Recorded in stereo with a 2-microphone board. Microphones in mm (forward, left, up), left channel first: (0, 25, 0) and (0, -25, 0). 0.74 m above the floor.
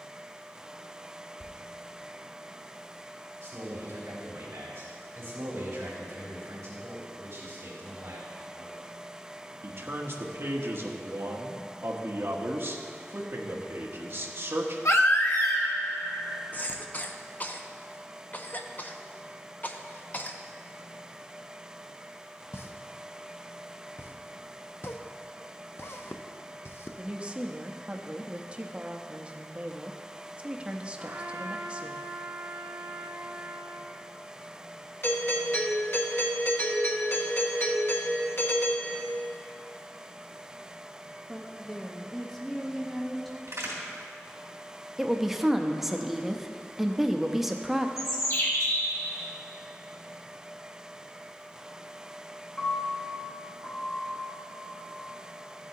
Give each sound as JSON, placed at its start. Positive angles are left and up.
{"t": 1.4, "sound": "a toilet flushing", "side_deg": 45, "distance_m": 0.9}
{"t": 3.4, "sound": "a man speaking", "side_deg": -50, "distance_m": 3.5}
{"t": 9.6, "sound": "a man speaking", "side_deg": -50, "distance_m": 1.1}
{"t": 14.8, "sound": "a baby crying", "side_deg": 60, "distance_m": 1.1}
{"t": 16.5, "sound": "a cough", "side_deg": 35, "distance_m": 0.6}
{"t": 22.5, "sound": "a pop", "side_deg": 50, "distance_m": 0.6}
{"t": 27.0, "sound": "a woman speaking", "side_deg": -25, "distance_m": 0.6}
{"t": 31.0, "sound": "a trumpet", "side_deg": -50, "distance_m": 0.9}
{"t": 35.0, "sound": "a doorbell", "side_deg": 50, "distance_m": 1.6}
{"t": 41.3, "sound": "a woman speaking", "side_deg": 5, "distance_m": 0.9}
{"t": 43.5, "sound": "a crack", "side_deg": -70, "distance_m": 3.0}
{"t": 45.0, "sound": "a woman speaking", "side_deg": -10, "distance_m": 0.6}
{"t": 48.0, "sound": "a bird", "side_deg": 75, "distance_m": 3.5}
{"t": 52.6, "sound": "a piano", "side_deg": 25, "distance_m": 1.9}